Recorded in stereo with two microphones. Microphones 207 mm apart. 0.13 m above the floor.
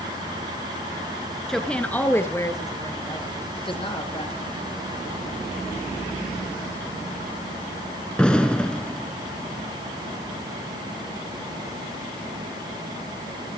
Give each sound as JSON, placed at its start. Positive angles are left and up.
{"t": 1.5, "sound": "a woman speaking", "side_deg": 0, "distance_m": 1.7}
{"t": 8.2, "sound": "an explosion", "side_deg": 5, "distance_m": 1.1}